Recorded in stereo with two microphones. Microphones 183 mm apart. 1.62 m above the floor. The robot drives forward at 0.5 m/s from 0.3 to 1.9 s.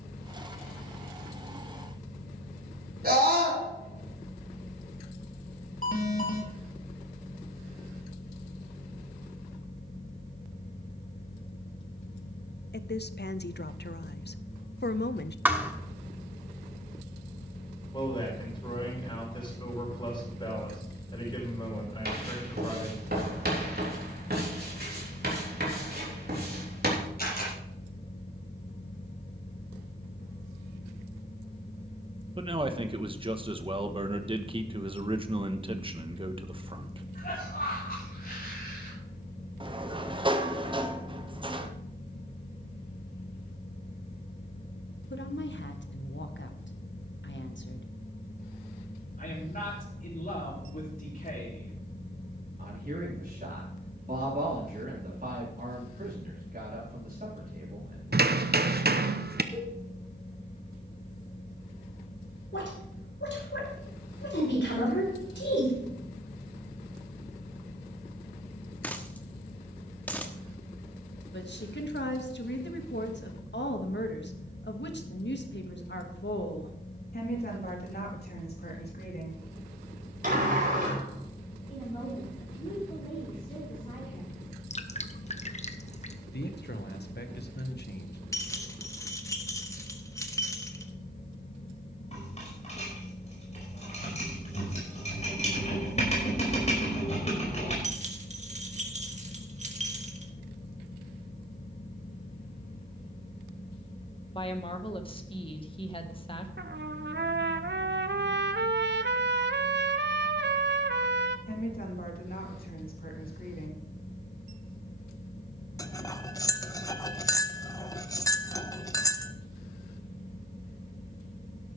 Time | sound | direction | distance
3.0 | a scream | 60° right (ahead or behind) | 6 m
5.8 | an alarm | 45° left (ahead or behind) | 2.5 m
12.7 | a woman speaking | 65° left (ahead or behind) | 0.6 m
15.4 | a thud | 10° right (ahead or behind) | 1.2 m
17.9 | a man speaking | 25° left (ahead or behind) | 4 m
22.1 | writing | 60° right (ahead or behind) | 3.5 m
27.2 | a camera shutter | 55° left (ahead or behind) | 6.5 m
32.4 | a man speaking | 30° right (ahead or behind) | 1.1 m
37.1 | a cough | 55° left (ahead or behind) | 4 m
39.6 | a sliding door | 30° right (ahead or behind) | 1.0 m
45.1 | a woman speaking | 85° left | 1.3 m
49.2 | a man speaking | 50° left (ahead or behind) | 3.5 m
52.6 | a man speaking | 50° right (ahead or behind) | 4 m
58.1 | hammering | 60° right (ahead or behind) | 0.8 m
59.5 | a cowbell | 15° left (ahead or behind) | 2.5 m
62.5 | a woman speaking | 80° left | 6 m
68.8 | a dropped coin | 10° left (ahead or behind) | 1.2 m
71.3 | a woman speaking | 75° left (ahead or behind) | 1.7 m
77.1 | a woman speaking | 60° left (ahead or behind) | 3.5 m
80.2 | a sliding door | 50° right (ahead or behind) | 5 m
81.7 | a woman speaking | 25° left (ahead or behind) | 6 m
84.7 | dripping | 40° left (ahead or behind) | 0.9 m
86.3 | a man speaking | 65° left (ahead or behind) | 1.4 m
88.3 | keys jangling | 15° left (ahead or behind) | 1.2 m
92.1 | a rattle | 40° left (ahead or behind) | 5 m
97.8 | keys jangling | 40° right (ahead or behind) | 1.6 m
104.3 | a woman speaking | 30° left (ahead or behind) | 1.5 m
106.6 | a trumpet | 75° right (ahead or behind) | 0.7 m
111.5 | a woman speaking | 55° left (ahead or behind) | 3 m
115.8 | cutlery clinking | 20° left (ahead or behind) | 0.8 m